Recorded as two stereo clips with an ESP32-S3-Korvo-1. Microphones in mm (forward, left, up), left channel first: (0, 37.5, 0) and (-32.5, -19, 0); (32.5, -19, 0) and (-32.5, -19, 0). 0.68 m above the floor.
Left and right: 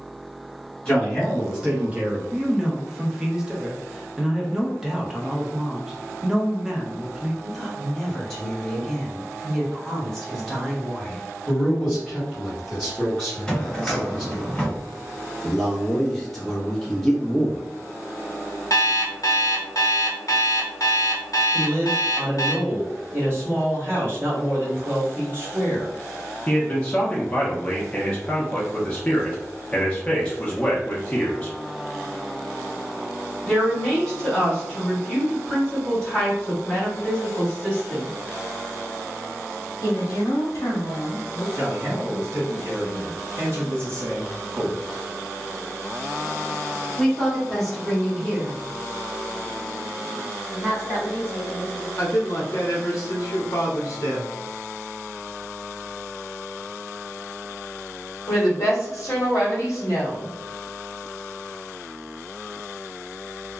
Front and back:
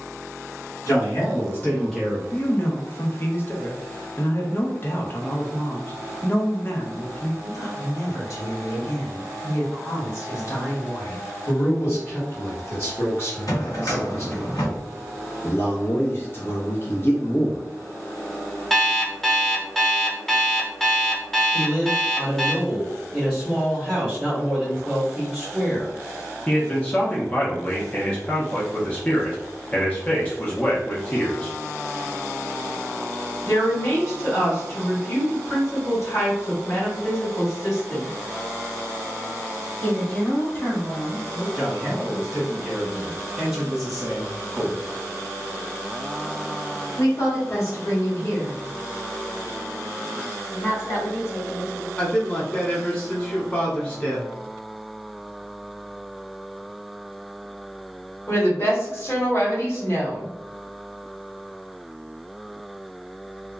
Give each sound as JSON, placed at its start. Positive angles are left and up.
{"t": 0.8, "sound": "a man speaking", "azimuth_deg": -25, "distance_m": 1.6}
{"t": 2.3, "sound": "a man speaking", "azimuth_deg": -45, "distance_m": 0.6}
{"t": 7.4, "sound": "a woman speaking", "azimuth_deg": -25, "distance_m": 1.5}
{"t": 11.5, "sound": "a man speaking", "azimuth_deg": -25, "distance_m": 1.4}
{"t": 13.5, "sound": "a drawer", "azimuth_deg": -20, "distance_m": 1.5}
{"t": 15.4, "sound": "a man speaking", "azimuth_deg": -20, "distance_m": 0.9}
{"t": 18.7, "sound": "an alarm clock", "azimuth_deg": 80, "distance_m": 0.6}
{"t": 21.5, "sound": "a man speaking", "azimuth_deg": -90, "distance_m": 1.4}
{"t": 26.5, "sound": "a man speaking", "azimuth_deg": 25, "distance_m": 0.6}
{"t": 33.5, "sound": "a woman speaking", "azimuth_deg": -5, "distance_m": 1.6}
{"t": 39.8, "sound": "a woman speaking", "azimuth_deg": 60, "distance_m": 1.3}
{"t": 41.5, "sound": "a man speaking", "azimuth_deg": -100, "distance_m": 1.6}
{"t": 47.0, "sound": "a woman speaking", "azimuth_deg": -25, "distance_m": 1.3}
{"t": 50.5, "sound": "a woman speaking", "azimuth_deg": 20, "distance_m": 1.5}
{"t": 52.0, "sound": "a man speaking", "azimuth_deg": 65, "distance_m": 1.2}
{"t": 58.3, "sound": "a woman speaking", "azimuth_deg": 45, "distance_m": 1.2}